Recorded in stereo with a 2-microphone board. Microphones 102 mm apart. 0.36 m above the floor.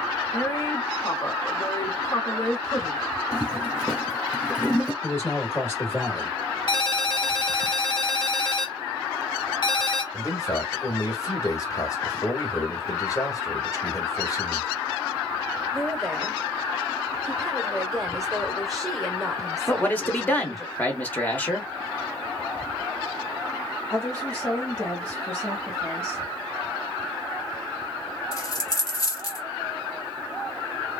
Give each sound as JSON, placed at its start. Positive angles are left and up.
{"t": 0.3, "sound": "a woman speaking", "side_deg": 35, "distance_m": 1.1}
{"t": 3.3, "sound": "a toilet flushing", "side_deg": -15, "distance_m": 1.5}
{"t": 5.0, "sound": "a man speaking", "side_deg": 20, "distance_m": 1.4}
{"t": 6.7, "sound": "a ringtone", "side_deg": 45, "distance_m": 0.8}
{"t": 10.1, "sound": "a man speaking", "side_deg": 35, "distance_m": 1.5}
{"t": 15.7, "sound": "a woman speaking", "side_deg": 0, "distance_m": 1.0}
{"t": 19.7, "sound": "a man speaking", "side_deg": 15, "distance_m": 0.8}
{"t": 23.9, "sound": "a woman speaking", "side_deg": 10, "distance_m": 1.4}
{"t": 28.3, "sound": "a dropped coin", "side_deg": 40, "distance_m": 1.2}